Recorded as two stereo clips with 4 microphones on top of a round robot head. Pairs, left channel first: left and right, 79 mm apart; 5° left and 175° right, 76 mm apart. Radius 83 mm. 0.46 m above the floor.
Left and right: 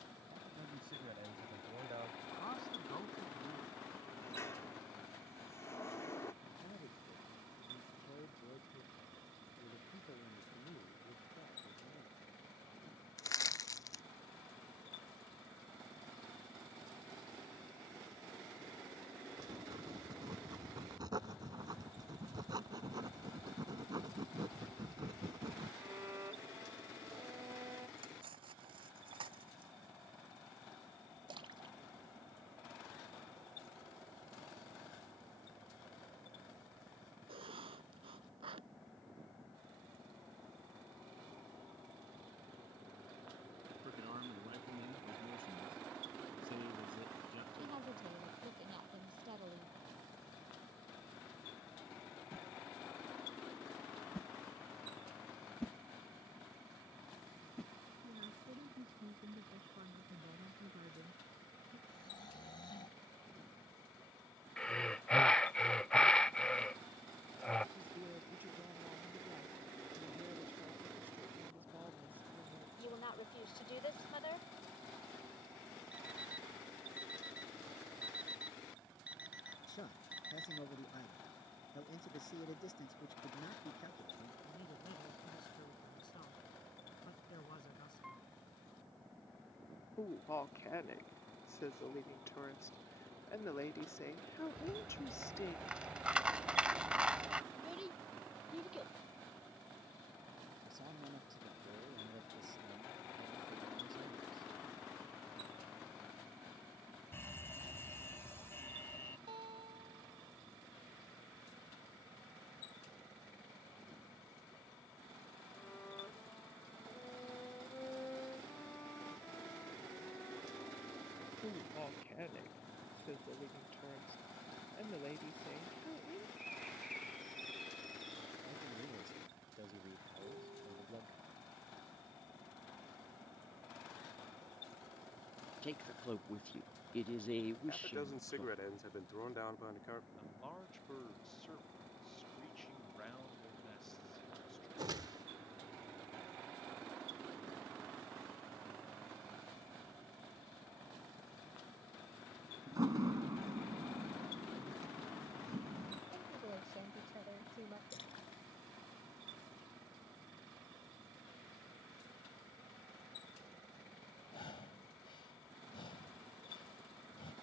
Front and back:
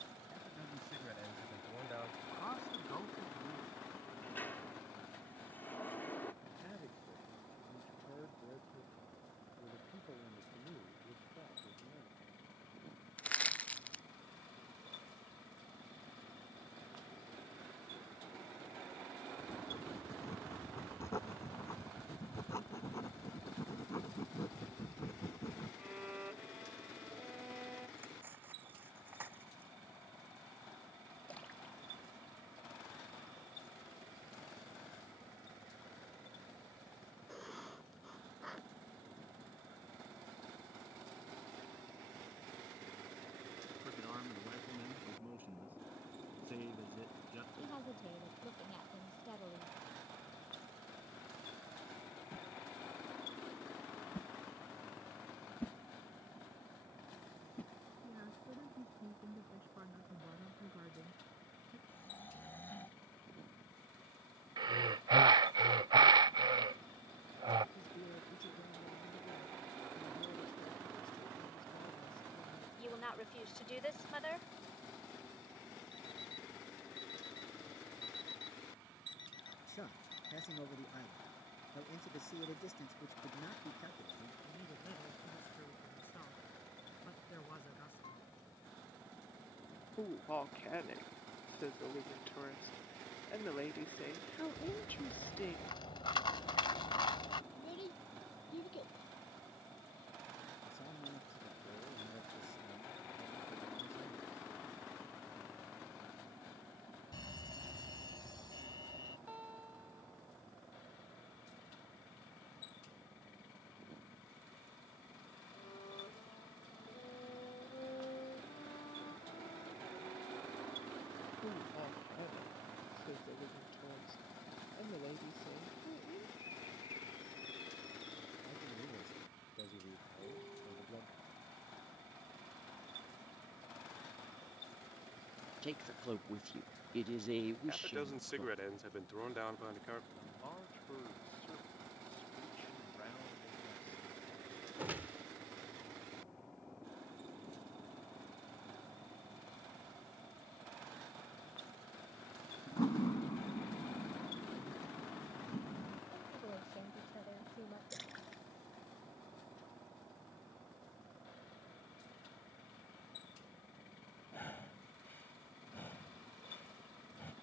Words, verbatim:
Let me see what I was going to hold out. Ask the go to you. Have it for you. Third word to the people in the community would start with me. Arm and rifleman was motionless, save as if just... He hesitated, looking at them steadily. Yes, couldn't you sneak in the fish pond at the bottom of the garden? His beard, which had grown long and neglected, and the hair which fell purposely upon his baldness, removed. You will not refuse to do this, Mother? Shot, passing over the island, fell into the sea at a distance which could not be calculated. He needed little to discover for himself, but there was Augusta. Ooh, volcanic, says the leading tourist. And the ladies say, how interesting. Ready? Here we go. Hassan went up to the pool and licked the slim, little figure in his arms. Ooh, volcanic, says the leading tourist. And the ladies say, how interesting. Like an aneurysm, does he repose or the blood come? Take the cloak with you. It is a wishing Half a dozen cloak. Cigarette ends have been thrown down upon the carpet. And large birds circled, screeching round their nests in the street. Some people have shamed each other too much.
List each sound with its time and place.
0.3 s a man speaking: 90° right; by 2.1 s 100° right
2.2 s a man speaking: 60° left
3.9 s a sliding door: 55° left
6.4 s a man speaking: 75° left
13.2 s crushing: 70° left
19.4 s writing: 55° right
25.8 s a violin: 110° right
28.0 s cutlery clinking: 105° right
31.3 s a splash: 70° right
37.3 s writing: 85° right
43.7 s a man speaking: 105° right
47.5 s a woman speaking: 75° right
52.3 s a whoosh: 25° left
58.0 s a woman speaking: 110° right
61.9 s snoring: 70° left
64.6 s breathing: 170° left
67.8 s a woman speaking: 25° right
72.8 s a woman speaking: 85° left
75.9 s an alarm clock: 15° right
79.7 s a man speaking: 55° left
84.4 s a man speaking: 65° left
88.0 s a piano: 5° right
90.0 s a woman speaking: 60° left
94.6 s a rattle: 15° right
97.5 s a child speaking: 10° right
100.6 s a man speaking: 55° right
107.1 s a fire alarm: 30° left
109.3 s a guitar: 105° right
115.5 s a violin: 20° left
121.4 s a woman speaking: 20° left
126.4 s a bird: straight ahead
128.4 s a man speaking: 50° right
130.2 s a piano: 70° right
135.6 s a man speaking: 125° left
137.7 s a man speaking: 100° left
140.2 s a man speaking: 15° left
144.8 s a whoosh: 110° right
152.7 s a door slam: 45° right
156.1 s a woman speaking: 50° right
157.9 s a splash: 90° left
164.3 s breathing: 70° left